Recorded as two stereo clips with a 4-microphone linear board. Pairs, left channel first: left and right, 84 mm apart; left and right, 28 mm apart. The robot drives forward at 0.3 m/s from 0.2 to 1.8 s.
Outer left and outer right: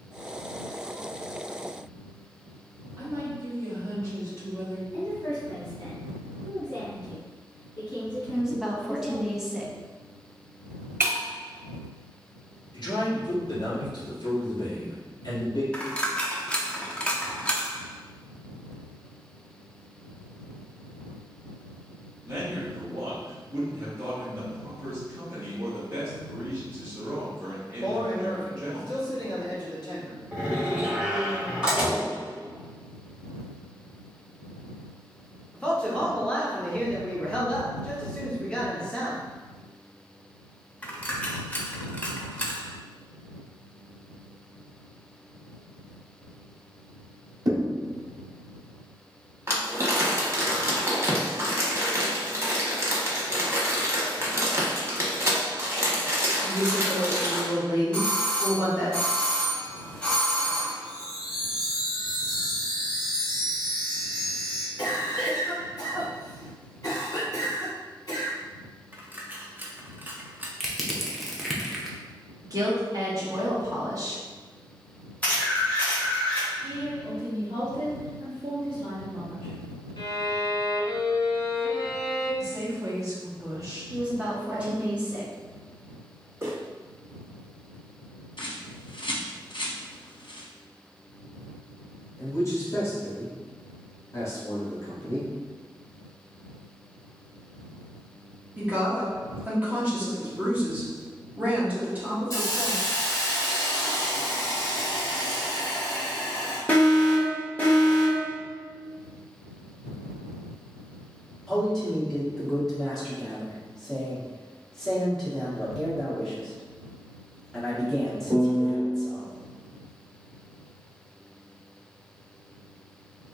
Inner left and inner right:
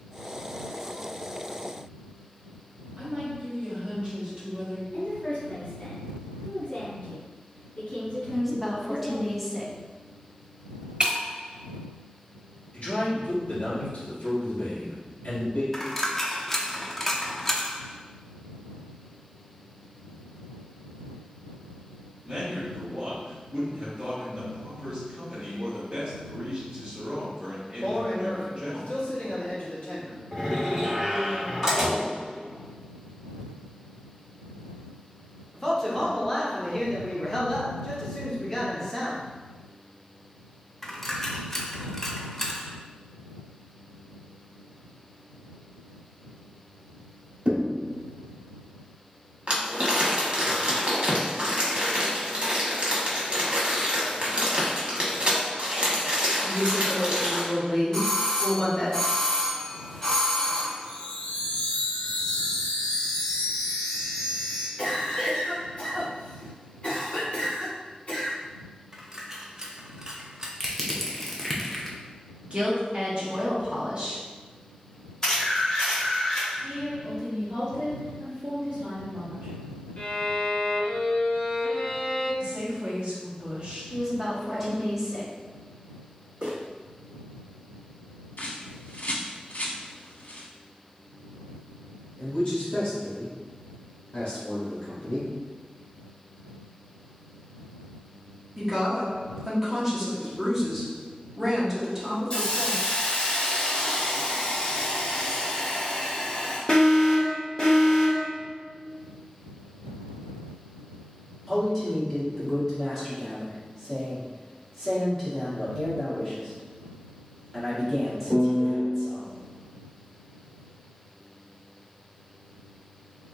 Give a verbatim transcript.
I might give you a hunch as to whether... In the first place, then, who examined you? The king's attorney? He was about fourteen days sick. You try and put the knife to the throat of the babe, and the baby... Lanyard, for one, wouldn't have thought him the properest company or the best Parisian cicerone for an Foreigner, general. Still sitting on the edge of the tender. Folks at home will laugh when they hear that we were held up just as soon as we got in the sound. We'll want that. Gilt edge oil polish. Here, until he halted and formed his line of knowledge. Safe ways from Bush. He was about fourteen days sick. And which is best, Billy? Asked one of the company. He got up, unconscious of his bruises, ran to the top of the hill. Holy to me did the good master gather, saying, say unto them whate'er thou wishest. And I began, since he had it sung.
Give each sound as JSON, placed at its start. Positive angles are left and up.
{"t": 3.0, "sound": "a woman speaking", "side_deg": -40, "distance_m": 1.7}
{"t": 4.9, "sound": "a woman speaking", "side_deg": 55, "distance_m": 1.9}
{"t": 8.3, "sound": "a woman speaking", "side_deg": -5, "distance_m": 0.6}
{"t": 11.0, "sound": "breaking glass", "side_deg": -30, "distance_m": 0.7}
{"t": 12.7, "sound": "a man speaking", "side_deg": 60, "distance_m": 1.9}
{"t": 15.7, "sound": "a dropped coin", "side_deg": 10, "distance_m": 0.5}
{"t": 22.2, "sound": "a man speaking", "side_deg": -30, "distance_m": 0.9}
{"t": 27.8, "sound": "a man speaking", "side_deg": 55, "distance_m": 1.9}
{"t": 30.3, "sound": "a door slam", "side_deg": -10, "distance_m": 1.8}
{"t": 35.5, "sound": "a man speaking", "side_deg": 10, "distance_m": 0.6}
{"t": 40.8, "sound": "a dropped coin", "side_deg": 15, "distance_m": 0.5}
{"t": 47.5, "sound": "a thud", "side_deg": -50, "distance_m": 1.0}
{"t": 49.5, "sound": "crumpling", "side_deg": -35, "distance_m": 1.1}
{"t": 56.4, "sound": "a woman speaking", "side_deg": 15, "distance_m": 1.5}
{"t": 57.9, "sound": "a doorbell", "side_deg": 15, "distance_m": 0.7}
{"t": 60.9, "sound": "a chime", "side_deg": 70, "distance_m": 1.9}
{"t": 64.8, "sound": "a cough", "side_deg": 45, "distance_m": 1.6}
{"t": 68.9, "sound": "a dropped coin", "side_deg": -20, "distance_m": 0.5}
{"t": 70.6, "sound": "crushing", "side_deg": 0, "distance_m": 0.6}
{"t": 72.5, "sound": "a woman speaking", "side_deg": -45, "distance_m": 1.2}
{"t": 75.2, "sound": "a camera shutter", "side_deg": 20, "distance_m": 1.4}
{"t": 76.6, "sound": "a woman speaking", "side_deg": -45, "distance_m": 1.3}
{"t": 80.0, "sound": "a violin", "side_deg": 60, "distance_m": 1.6}
{"t": 82.4, "sound": "a woman speaking", "side_deg": -40, "distance_m": 1.0}
{"t": 83.9, "sound": "a woman speaking", "side_deg": -15, "distance_m": 1.1}
{"t": 86.4, "sound": "footsteps", "side_deg": -30, "distance_m": 1.7}
{"t": 88.4, "sound": "a bird", "side_deg": 75, "distance_m": 0.6}
{"t": 92.2, "sound": "a man speaking", "side_deg": 35, "distance_m": 1.2}
{"t": 98.6, "sound": "a woman speaking", "side_deg": -15, "distance_m": 1.0}
{"t": 102.3, "sound": "a hiss", "side_deg": 40, "distance_m": 1.0}
{"t": 106.7, "sound": "an alarm", "side_deg": 20, "distance_m": 1.1}
{"t": 111.5, "sound": "a man speaking", "side_deg": 5, "distance_m": 1.6}
{"t": 118.3, "sound": "a piano", "side_deg": -35, "distance_m": 1.5}